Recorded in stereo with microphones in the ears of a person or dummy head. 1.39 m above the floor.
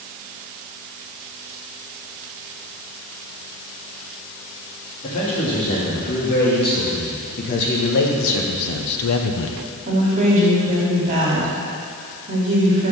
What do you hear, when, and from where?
5.0 s a man speaking: 40° left (ahead or behind), 2.5 m; by 9.6 s 60° left (ahead or behind), 0.6 m
9.8 s a woman speaking: 40° right (ahead or behind), 2.5 m